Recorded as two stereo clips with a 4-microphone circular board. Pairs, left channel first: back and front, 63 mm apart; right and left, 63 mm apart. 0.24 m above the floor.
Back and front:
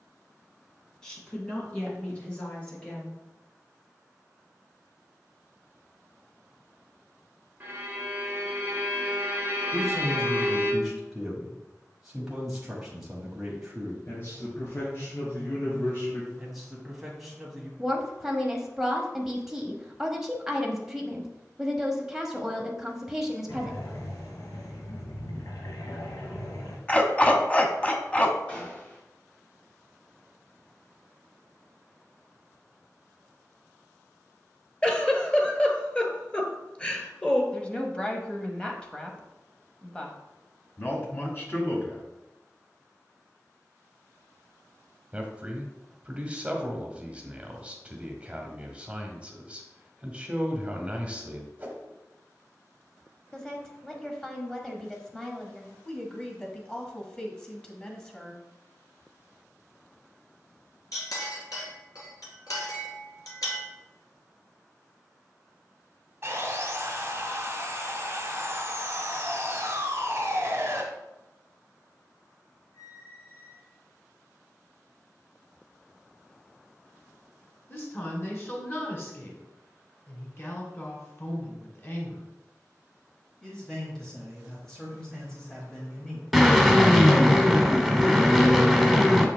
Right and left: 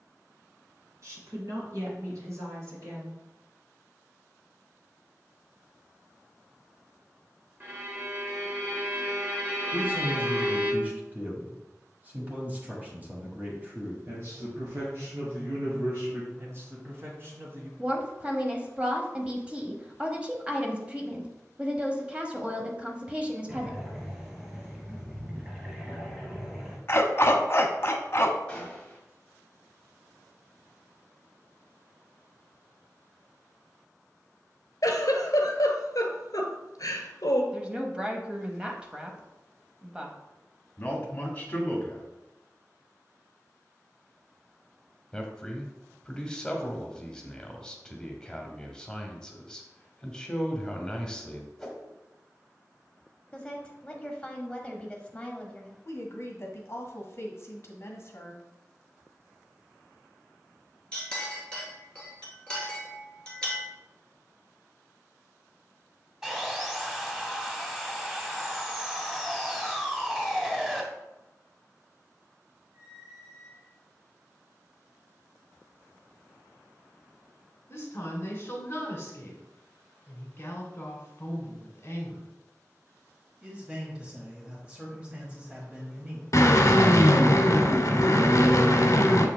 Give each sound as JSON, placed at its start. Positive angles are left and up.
{"t": 1.0, "sound": "a woman speaking", "azimuth_deg": 105, "distance_m": 2.5}
{"t": 7.6, "sound": "a violin", "azimuth_deg": 55, "distance_m": 1.5}
{"t": 9.7, "sound": "a man speaking", "azimuth_deg": 75, "distance_m": 1.5}
{"t": 14.1, "sound": "a man speaking", "azimuth_deg": 130, "distance_m": 3.0}
{"t": 16.4, "sound": "a man speaking", "azimuth_deg": 85, "distance_m": 1.7}
{"t": 17.8, "sound": "a woman speaking", "azimuth_deg": 70, "distance_m": 0.9}
{"t": 23.5, "sound": "breathing", "azimuth_deg": 170, "distance_m": 1.4}
{"t": 26.9, "sound": "a dog barking", "azimuth_deg": -120, "distance_m": 0.6}
{"t": 28.5, "sound": "a gunshot", "azimuth_deg": -140, "distance_m": 1.5}
{"t": 34.8, "sound": "a giggle", "azimuth_deg": -110, "distance_m": 1.0}
{"t": 37.5, "sound": "a woman speaking", "azimuth_deg": 135, "distance_m": 1.0}
{"t": 40.8, "sound": "a man speaking", "azimuth_deg": -145, "distance_m": 1.6}
{"t": 45.1, "sound": "a man speaking", "azimuth_deg": -30, "distance_m": 1.0}
{"t": 51.6, "sound": "a whoosh", "azimuth_deg": -10, "distance_m": 1.1}
{"t": 53.3, "sound": "a woman speaking", "azimuth_deg": -120, "distance_m": 1.1}
{"t": 55.9, "sound": "a woman speaking", "azimuth_deg": -110, "distance_m": 1.5}
{"t": 60.9, "sound": "a clink", "azimuth_deg": -165, "distance_m": 2.0}
{"t": 66.2, "sound": "sawing", "azimuth_deg": 10, "distance_m": 1.2}
{"t": 72.7, "sound": "a squeak", "azimuth_deg": 145, "distance_m": 3.0}
{"t": 77.7, "sound": "a woman speaking", "azimuth_deg": -135, "distance_m": 2.0}
{"t": 83.4, "sound": "a man speaking", "azimuth_deg": 120, "distance_m": 1.6}
{"t": 86.3, "sound": "a drill", "azimuth_deg": -90, "distance_m": 0.8}